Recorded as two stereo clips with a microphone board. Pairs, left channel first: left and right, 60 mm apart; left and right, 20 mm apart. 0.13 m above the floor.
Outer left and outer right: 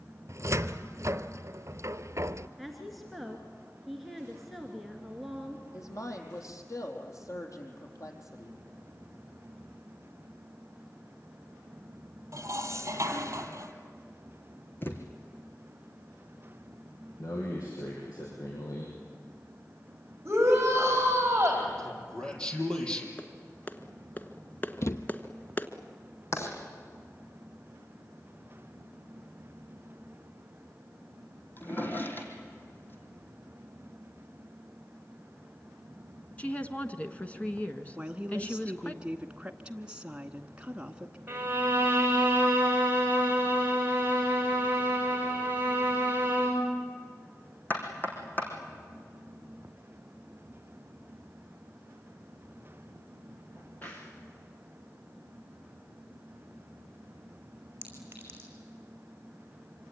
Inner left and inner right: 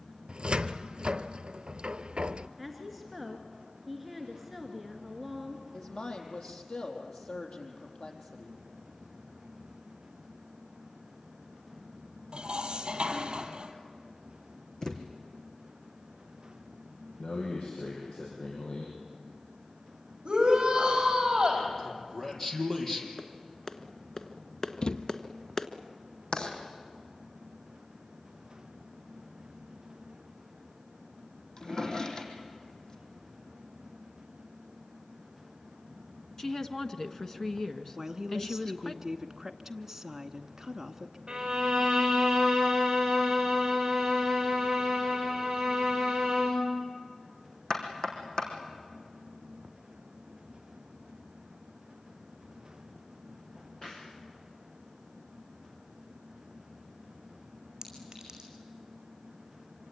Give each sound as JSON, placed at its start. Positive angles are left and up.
{"t": 0.3, "sound": "a cupboard door", "side_deg": -55, "distance_m": 0.8}
{"t": 2.6, "sound": "a woman speaking", "side_deg": 0, "distance_m": 2.0}
{"t": 5.7, "sound": "a woman speaking", "side_deg": 60, "distance_m": 4.5}
{"t": 12.3, "sound": "dishes clattering", "side_deg": -50, "distance_m": 2.5}
{"t": 14.8, "sound": "a thud", "side_deg": 35, "distance_m": 2.5}
{"t": 17.2, "sound": "a man speaking", "side_deg": 65, "distance_m": 5.5}
{"t": 20.2, "sound": "a shout", "side_deg": -35, "distance_m": 5.0}
{"t": 21.8, "sound": "a man speaking", "side_deg": 15, "distance_m": 4.5}
{"t": 23.2, "sound": "a clap", "side_deg": 30, "distance_m": 1.2}
{"t": 24.8, "sound": "a thud", "side_deg": 50, "distance_m": 0.9}
{"t": 26.3, "sound": "writing", "side_deg": 50, "distance_m": 4.0}
{"t": 31.6, "sound": "a drawer", "side_deg": 35, "distance_m": 3.0}
{"t": 36.4, "sound": "a woman speaking", "side_deg": 25, "distance_m": 1.3}
{"t": 38.0, "sound": "a woman speaking", "side_deg": -15, "distance_m": 1.0}
{"t": 41.3, "sound": "a violin", "side_deg": -30, "distance_m": 5.0}
{"t": 47.7, "sound": "knocking", "side_deg": 30, "distance_m": 4.0}
{"t": 53.6, "sound": "a crack", "side_deg": 30, "distance_m": 7.0}
{"t": 57.8, "sound": "a clink", "side_deg": -35, "distance_m": 5.5}